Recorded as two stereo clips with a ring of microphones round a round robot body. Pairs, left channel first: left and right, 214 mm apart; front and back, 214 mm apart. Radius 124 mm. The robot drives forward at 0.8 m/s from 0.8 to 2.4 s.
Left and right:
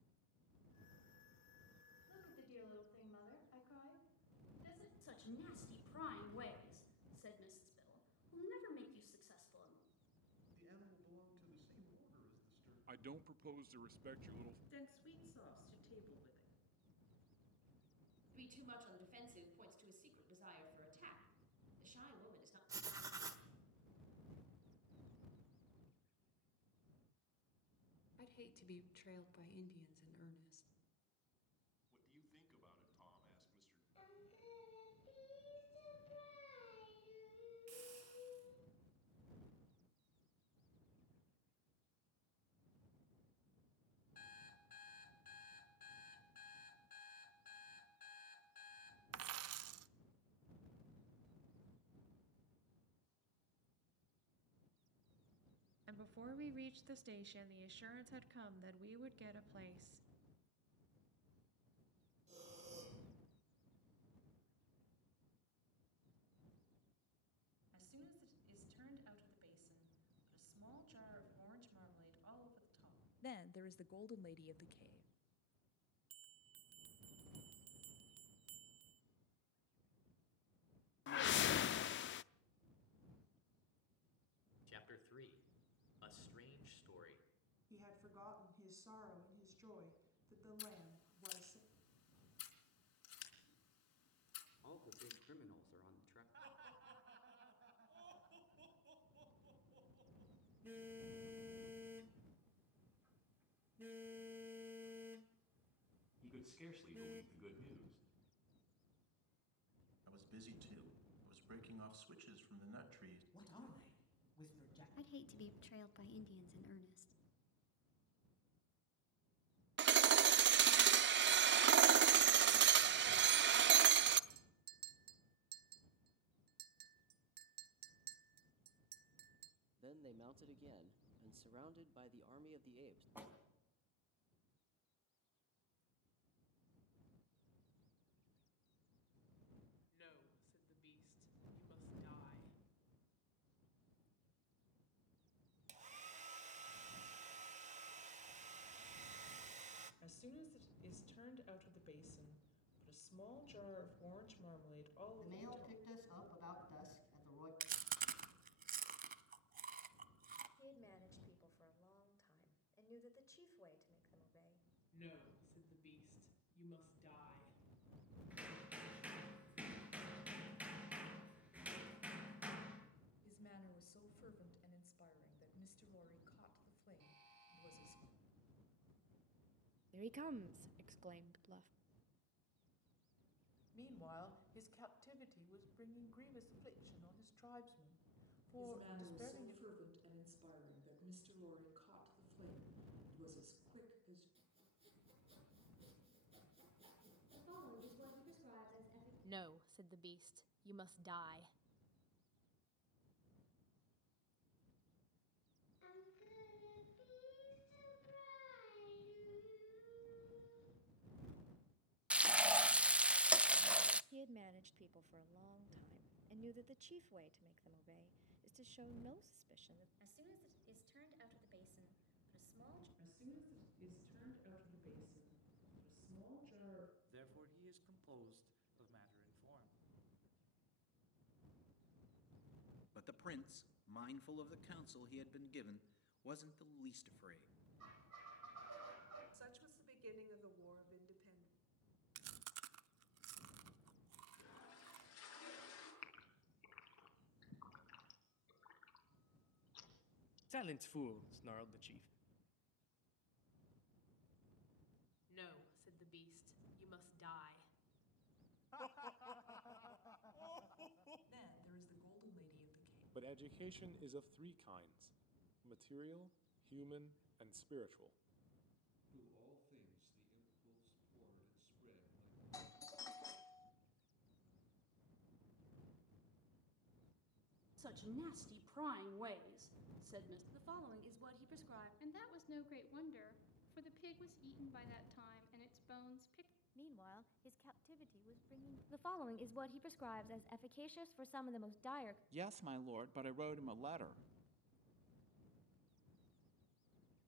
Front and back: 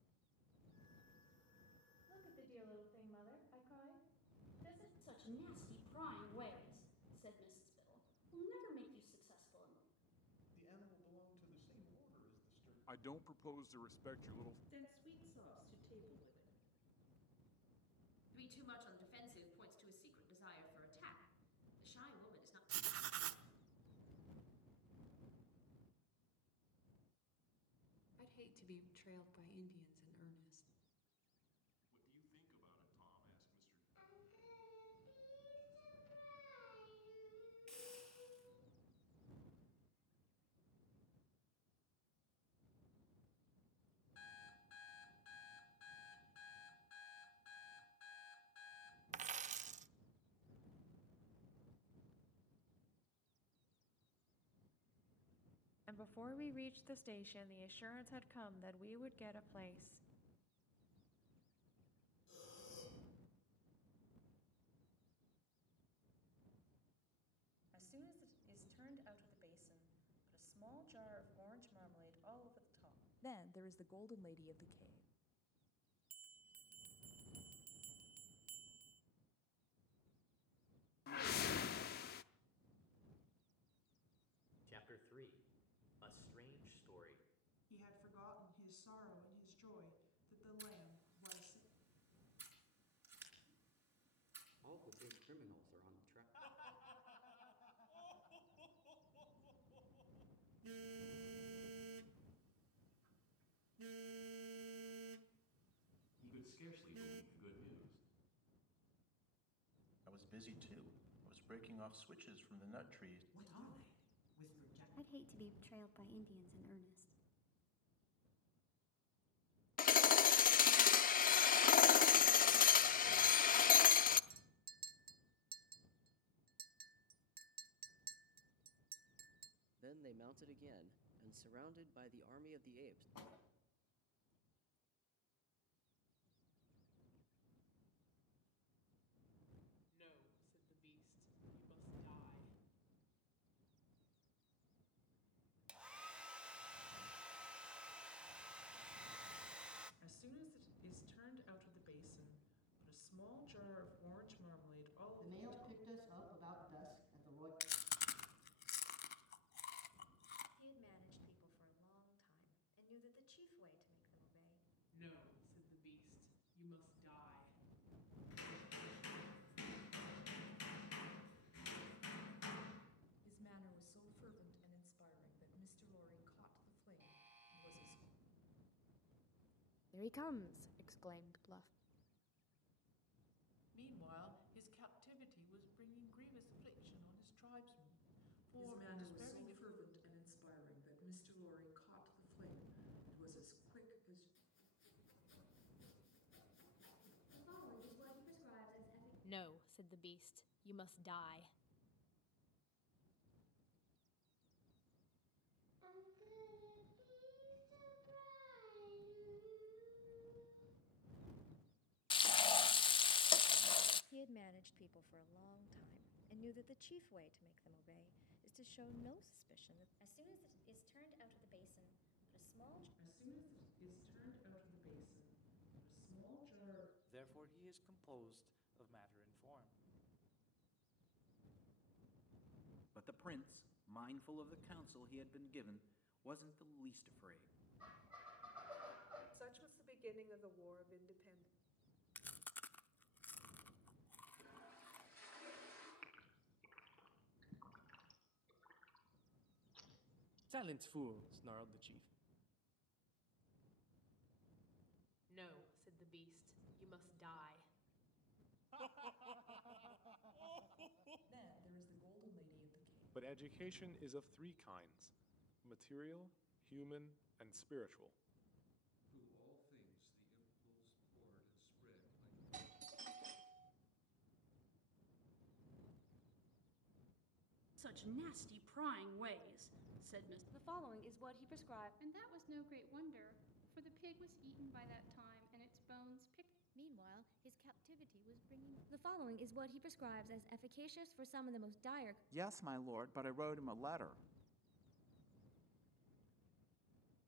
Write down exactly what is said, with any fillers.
Look at the dear little thing, Mother, I cried. Doesn't such nasty, prying ways, said Missus Bill, will never make you successful in them. The animal belonged to the same order as the sturdy. I don't propose to respect your little... Then sweet sauce to table with it. To be too much on the defensive points to a secret desire for attack. The shy woman is not... I'd hate to be trailed by Indians in earnest. What do you think about it, Tom? Asked Mister I'm gonna be surprised. And before we reached the station, the assurance had come that we would get a place. As soon as it is turned out of the basin, put a small jar of orange marmalade all over the top. Then there is the golden lady of the cave. Chapter three. A strange story. He had forgotten his sorrow and his joy that the land was sick. All the big criminals are on the track. He could scarcely believe the good news. I was busy too. I was breaking off switches from the nut trees. What are they? Whispered Jack. I'd hate to be trailed by Indians in earnest. Then they mounted again, and surrounded by the army of the apes. No, said the beast, you must die. As soon as it is turned out of the basin, put a small jar of orange marmalade all over the top. The nail picked us up about dusk at the Roy... He had managed people for a long time, and knew that the chief way to make them obey... No, said the beast, you must die. His manner was so fervent and inspiring that Mister Rory caught the flame and was his... There he comes, exclaimed Bluff. Meanwhile, his captivity was bringing grievous affliction on his tribesmen. For his manner was so fervent and inspiring that Mister Rory caught the flame and was as quick as... The following is what he prescribes as every... No, said the beast, you must die. I'm gonna be surprised. He had managed people for a long time, and knew that the chief way to make them obey is to show no suspicion that as soon as it is turned out of the basin, put a small... As soon as it is turned out of the basin, put a small jar... Therefore he is composed of matter and form. But the prince, mindful of the counsel he had been given, wasn't the least afraid. Such was the beginning of the War of Independence. Silence, fool, snarled the chief. No, said the beast, you must die. Then there is the golden lady of the cave. But education is of three kinds, material, human, and spiritual. Through all things the impulse poured and spread like... Such nasty, prying ways, said Mister The following is what he prescribed. And that was no great wonder, for the pig was eaten by that time, and its bones picked. Meanwhile, his captivity was bringing... The following is what he prescribes as efficacious for some of the most dire... Yes, my lord, but I wrote him a letter.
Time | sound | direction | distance
2.1 | a woman speaking | 80° left | 4 m
5.0 | a woman speaking | 70° left | 3 m
10.5 | a man speaking | 55° right | 3.5 m
12.9 | a man speaking | 70° right | 0.7 m
14.7 | a woman speaking | 65° left | 9 m
18.3 | a woman speaking | 35° right | 7 m
22.7 | writing | 165° right | 1.3 m
28.2 | a woman speaking | 50° left | 2.5 m
31.9 | a man speaking | straight ahead | 6 m
34.0 | singing | 30° left | 4.5 m
37.7 | a hiss | 85° right | 9 m
44.1 | an alarm clock | 40° left | 3 m
49.1 | a dropped coin | 125° right | 0.6 m
55.9 | a woman speaking | 80° right | 1.4 m
62.3 | breathing | 35° right | 10 m
67.7 | a woman speaking | 105° right | 4 m
73.2 | a woman speaking | 70° left | 0.7 m
76.1 | a bell | 125° right | 0.8 m
81.1 | a whoosh | 50° left | 0.6 m
84.7 | a man speaking | 80° left | 3 m
87.7 | a woman speaking | 15° right | 6.5 m
90.6 | scissors | 100° left | 4 m
94.6 | a man speaking | 125° left | 2.5 m
96.3 | laughter | 55° right | 5 m
100.6 | a phone buzzing | 170° right | 1.3 m
106.2 | a man speaking | 5° right | 5 m
110.1 | a man speaking | 95° right | 4 m
113.3 | a man speaking | 20° left | 5.5 m
115.0 | a woman speaking | 80° left | 1.6 m
119.8 | hammering | 50° right | 0.7 m
124.3 | a clink | 135° right | 1.0 m
129.8 | a man speaking | 145° right | 0.7 m
133.2 | a door slam | 10° right | 4.5 m
139.9 | a woman speaking | 60° left | 3.5 m
145.7 | a hair dryer | 100° right | 1.3 m
150.0 | a woman speaking | 30° left | 2.5 m
155.2 | a man speaking | 105° left | 5.5 m
157.6 | chewing | 40° right | 1.1 m
160.6 | a woman speaking | 15° left | 3.5 m
164.9 | a woman speaking | 35° left | 10 m
168.3 | hammering | 5° right | 7.5 m
173.2 | a woman speaking | 45° left | 4.5 m
177.0 | a buzzer | 100° right | 6 m
179.9 | a woman speaking | 65° right | 0.8 m
183.7 | a woman speaking | 15° left | 3.5 m
188.6 | a woman speaking | 30° right | 10 m
194.3 | sawing | 25° right | 8.5 m
197.3 | a woman speaking | 40° right | 9.5 m
199.2 | a woman speaking | 40° right | 0.5 m
205.8 | singing | 110° left | 2.5 m
212.1 | frying | 15° right | 0.5 m
214.1 | a woman speaking | 40° right | 0.7 m
220.0 | a woman speaking | 55° right | 3.5 m
223.0 | a woman speaking | 40° right | 9 m
227.1 | a man speaking | 90° right | 1.6 m
232.9 | a man speaking | 80° left | 1.1 m
237.8 | a squeak | 95° right | 9.5 m
239.3 | a woman speaking | 95° right | 3.5 m
242.2 | chewing | 85° right | 0.7 m
244.3 | a toilet flushing | 80° left | 7.5 m
246.0 | a gasp | 85° left | 3.5 m
250.5 | a man speaking | 125° left | 0.6 m
255.3 | a woman speaking | 90° left | 2.5 m
258.7 | laughter | 150° left | 1.2 m
261.3 | a woman speaking | 105° left | 4.5 m
263.1 | a man speaking | 100° right | 0.6 m
269.1 | a man speaking | 35° right | 6.5 m
272.5 | a doorbell | 155° left | 1.4 m
277.8 | a woman speaking | 160° right | 1.4 m
280.5 | a woman speaking | 85° right | 1.8 m
282.0 | a woman speaking | 135° left | 1.4 m
286.8 | a woman speaking | 165° left | 0.7 m
288.9 | a woman speaking | 170° left | 0.8 m
292.3 | a woman speaking | 115° right | 0.5 m